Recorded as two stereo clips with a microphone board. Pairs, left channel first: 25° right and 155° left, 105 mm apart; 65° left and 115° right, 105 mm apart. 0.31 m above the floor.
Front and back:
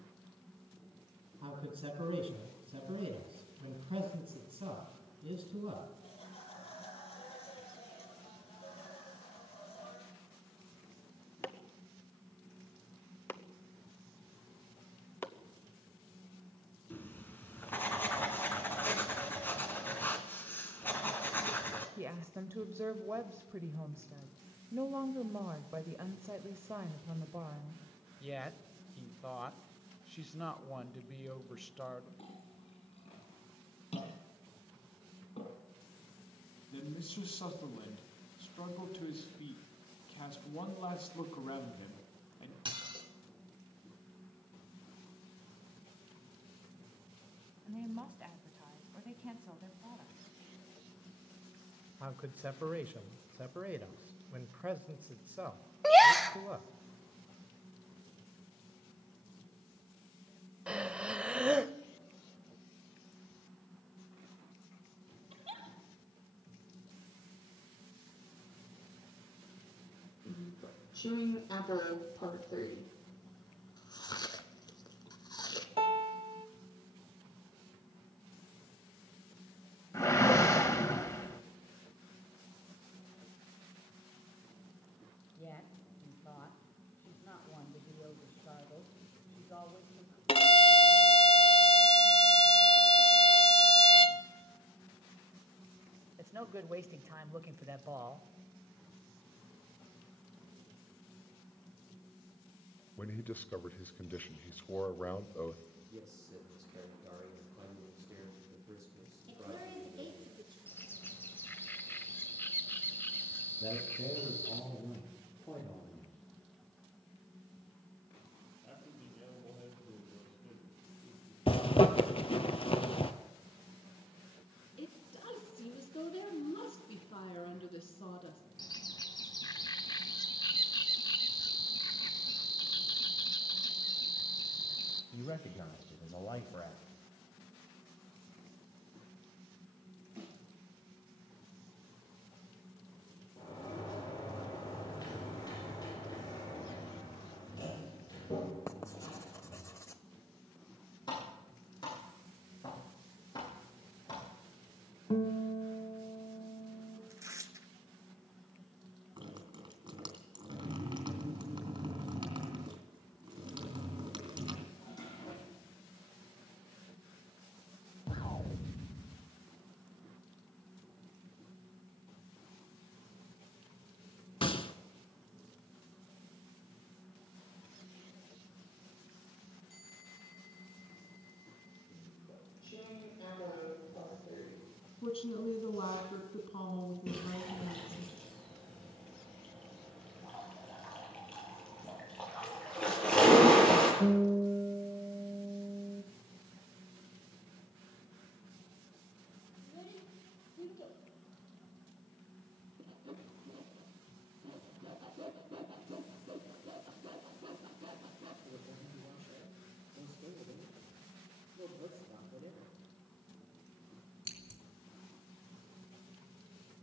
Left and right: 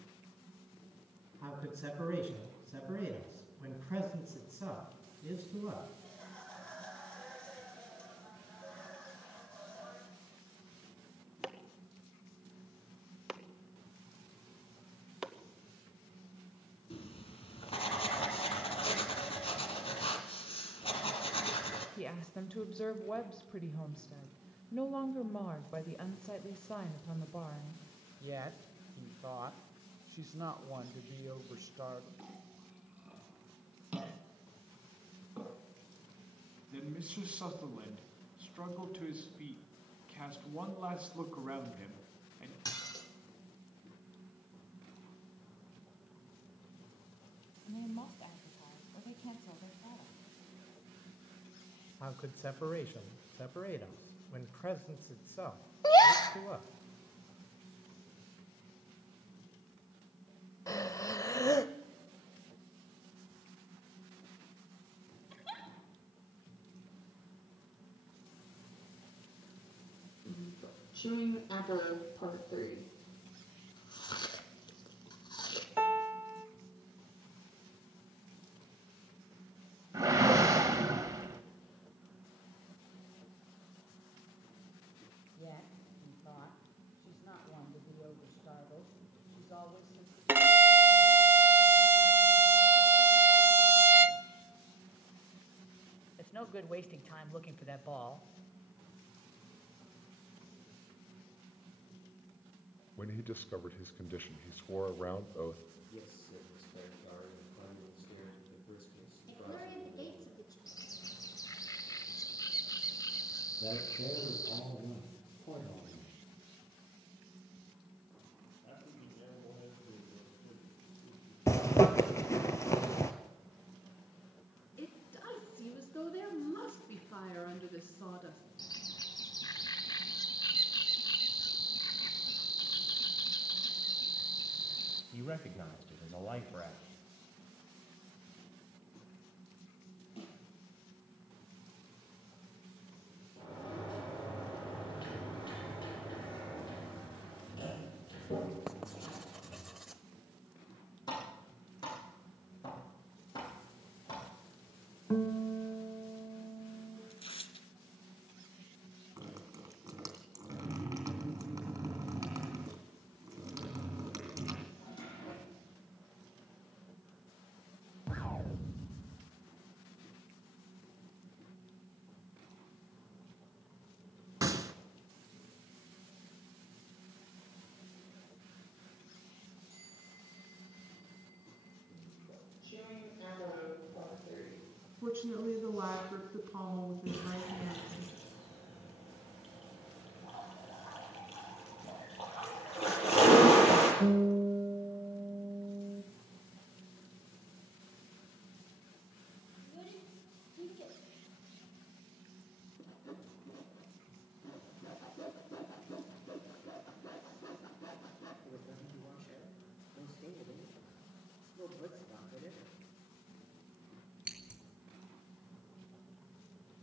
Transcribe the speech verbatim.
How could separation separate us when presence itself is to us? He asked them to observe Webb's pretty homestead, no longer marred by the unsightly sign upon the barn. Yet, he thought, she's not one to be overstartled. Then Mister Sutherland struggled to his feet, cast one last look around him, and and they must advertise, or they can't sell their products. How could separation separate us when presence itself is to us? Chewing Apple Part three. Yet, he thought, she's not one to be overstartled. She's always so... It's no good wasting time looking for that ball. When he discovered his condition, he swore a round oath. Yes, said Miss Berengar, and climbing the stairs with the briskness. Declaring the gates of the church. That affair was all one, quite all one. After the animal has been roasted. It does seem as though there must be fire under this sawdust. He recognized it as a life raft. Chewing Apple Part three. Fortunately, the lad gripped the pommel with his right hand.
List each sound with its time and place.
1.4 s a man speaking: 175° left, 4 m
6.0 s laughter: 10° right, 6.5 m
11.4 s chopping: 35° right, 0.9 m
16.9 s writing: 45° left, 1.8 m
22.0 s a woman speaking: 135° left, 1.0 m
28.2 s a woman speaking: 110° right, 1.0 m
32.2 s a clink: 35° right, 5.5 m
36.7 s a man speaking: 35° right, 2 m
42.6 s dishes clattering: 120° left, 2 m
47.6 s a woman speaking: 80° left, 1.7 m
52.0 s a man speaking: 105° left, 0.9 m
55.8 s a gasp: 65° left, 0.8 m
60.7 s breathing: 85° left, 0.7 m
65.3 s a giggle: 160° left, 5.5 m
70.2 s chewing: 25° left, 1.0 m
75.8 s a piano: 175° left, 0.6 m
79.9 s a whoosh: 70° right, 1.1 m
85.4 s a woman speaking: 35° left, 1.7 m
90.3 s a violin: 45° right, 0.7 m
96.2 s a man speaking: 130° left, 1.2 m
103.0 s a man speaking: 25° left, 0.9 m
105.9 s a man speaking: 95° left, 7 m
109.3 s a woman speaking: 120° left, 5 m
110.7 s a bird: 35° left, 1.0 m
113.6 s a man speaking: 45° left, 7 m
118.6 s a man speaking: 65° left, 9 m
121.5 s a zipper: 5° left, 1.3 m
124.8 s a woman speaking: straight ahead, 3.5 m
128.6 s a bird: 20° left, 0.8 m
135.1 s a man speaking: 5° right, 1.3 m
140.2 s a snare drum: 90° left, 7 m
143.4 s a sliding door: 25° left, 6.5 m
148.7 s writing: 30° right, 1.3 m
151.1 s tapping: 20° left, 6.5 m
155.1 s a guitar: straight ahead, 2.5 m
157.1 s tearing paper: 95° left, 1.0 m
159.2 s dripping: 170° right, 2.5 m
164.8 s a drawer: 25° left, 9.5 m
168.1 s an explosion: 10° right, 1.0 m
174.4 s a gunshot: 55° right, 0.9 m
179.7 s a bell: 70° left, 8 m
181.9 s chewing: 20° left, 7 m
185.0 s a woman speaking: 40° right, 4 m
187.1 s a splash: 55° left, 8.5 m
194.0 s a guitar: 120° right, 1.4 m
199.6 s a child speaking: 35° left, 5.5 m
202.8 s sawing: 125° left, 2 m
208.4 s a man speaking: 150° left, 5.5 m
214.2 s scissors: 170° left, 3 m